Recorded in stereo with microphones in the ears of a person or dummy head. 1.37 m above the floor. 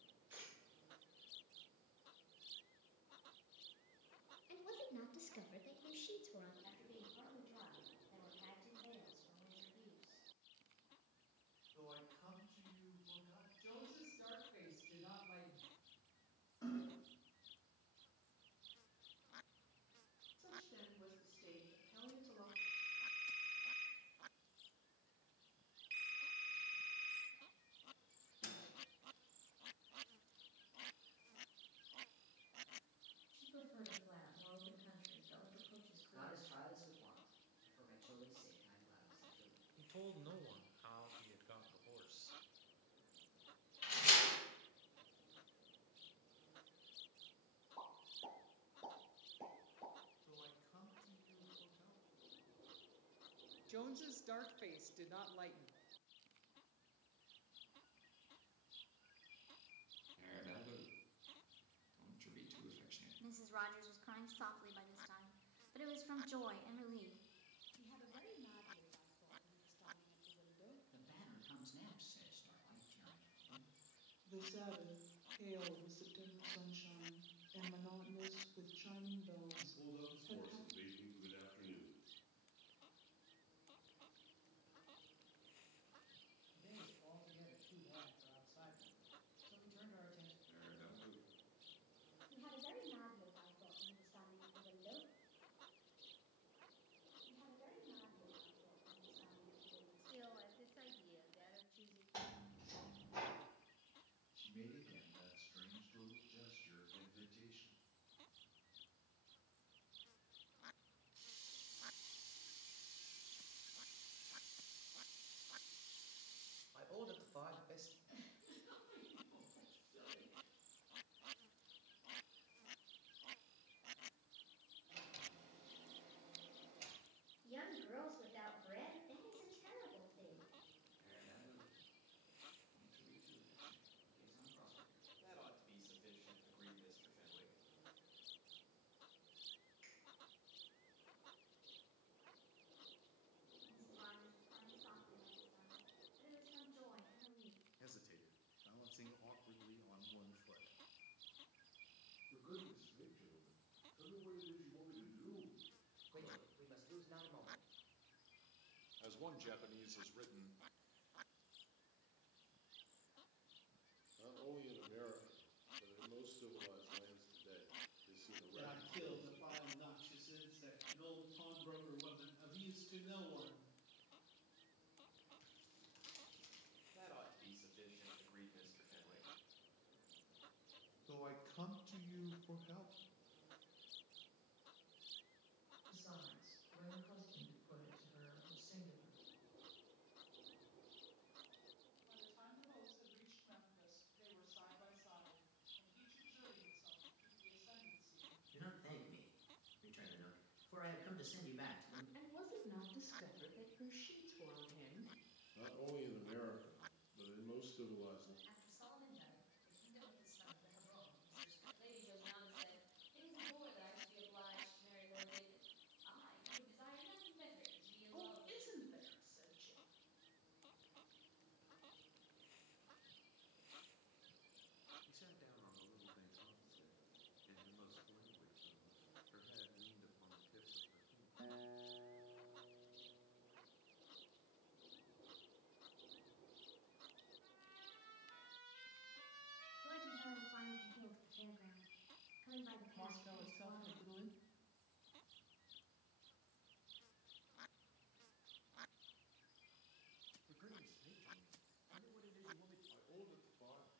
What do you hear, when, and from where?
0.3 s a camera shutter: 5° right (ahead or behind), 2.5 m
4.5 s a woman speaking: 40° left (ahead or behind), 0.8 m
6.6 s a woman speaking: 40° left (ahead or behind), 2.5 m
11.7 s a man speaking: 15° left (ahead or behind), 3.5 m
13.6 s a woman speaking: 75° left (ahead or behind), 1.9 m
16.6 s hammering: 25° left (ahead or behind), 0.6 m
20.4 s a woman speaking: 30° left (ahead or behind), 1.8 m
22.6 s a phone ringing: 35° right (ahead or behind), 1.5 m
28.4 s a microwave: 45° left (ahead or behind), 0.7 m
33.3 s a woman speaking: 55° left (ahead or behind), 2 m
36.1 s a man speaking: 5° left (ahead or behind), 3 m
39.8 s a man speaking: 60° right (ahead or behind), 0.7 m
43.8 s a door slam: 45° left (ahead or behind), 2 m
47.8 s a pop: 5° right (ahead or behind), 3.5 m
50.3 s a man speaking: 75° left (ahead or behind), 0.8 m
53.7 s a woman speaking: 55° right (ahead or behind), 0.5 m
60.2 s a man speaking: 40° right (ahead or behind), 1.3 m
63.2 s a woman speaking: 50° right (ahead or behind), 0.5 m
67.8 s a woman speaking: 30° left (ahead or behind), 1.0 m
70.9 s a man speaking: 50° left (ahead or behind), 1.2 m
74.2 s a woman speaking: 20° right (ahead or behind), 1.1 m
79.6 s a man speaking: 50° left (ahead or behind), 1.4 m
86.5 s a man speaking: 30° left (ahead or behind), 1.6 m
90.5 s a man speaking: 70° left (ahead or behind), 1.4 m
92.3 s a woman speaking: 30° left (ahead or behind), 3 m
97.2 s a woman speaking: 10° left (ahead or behind), 3 m
100.0 s a woman speaking: 10° left (ahead or behind), 0.7 m
102.1 s tearing paper: 25° left (ahead or behind), 4 m
104.3 s a man speaking: 40° left (ahead or behind), 2.5 m
111.1 s a running tap: 40° right (ahead or behind), 1.2 m
116.7 s a man speaking: 25° right (ahead or behind), 1.2 m
118.1 s a giggle: 55° left (ahead or behind), 2 m
124.9 s a sliding door: 45° right (ahead or behind), 1.1 m
127.4 s a woman speaking: 35° left (ahead or behind), 3 m
131.0 s a man speaking: 50° left (ahead or behind), 3 m
135.2 s a man speaking: 5° left (ahead or behind), 1.6 m
139.8 s a finger snap: 10° left (ahead or behind), 4 m
143.6 s a woman speaking: 5° right (ahead or behind), 1.1 m
147.8 s a man speaking: 70° left (ahead or behind), 0.6 m
152.3 s a man speaking: 5° right (ahead or behind), 2.5 m
156.1 s a man speaking: 15° right (ahead or behind), 1.1 m
159.0 s a man speaking: 65° right (ahead or behind), 0.6 m
164.2 s a man speaking: 30° right (ahead or behind), 0.9 m
168.5 s a man speaking: 35° left (ahead or behind), 3 m
175.4 s tearing paper: 40° left (ahead or behind), 0.9 m
176.9 s a man speaking: centre (ahead or behind), 1.2 m
181.1 s a man speaking: 25° left (ahead or behind), 0.6 m
185.9 s a woman speaking: 60° left (ahead or behind), 2 m
192.1 s a woman speaking: 20° left (ahead or behind), 3 m
198.5 s a man speaking: 70° left (ahead or behind), 1.4 m
202.1 s a woman speaking: 10° left (ahead or behind), 1.4 m
205.6 s a man speaking: 60° left (ahead or behind), 0.9 m
208.4 s a woman speaking: 55° left (ahead or behind), 2 m
211.8 s a woman speaking: 30° left (ahead or behind), 3 m
218.1 s a woman speaking: 10° left (ahead or behind), 1.4 m
225.1 s a man speaking: 75° left (ahead or behind), 0.9 m
231.4 s a guitar: 50° right (ahead or behind), 0.9 m
237.4 s a trumpet: 15° left (ahead or behind), 3 m
239.8 s a woman speaking: 60° left (ahead or behind), 1.4 m
242.9 s a woman speaking: 5° left (ahead or behind), 0.8 m
250.5 s a man speaking: 65° right (ahead or behind), 0.8 m
252.9 s a man speaking: 35° left (ahead or behind), 0.6 m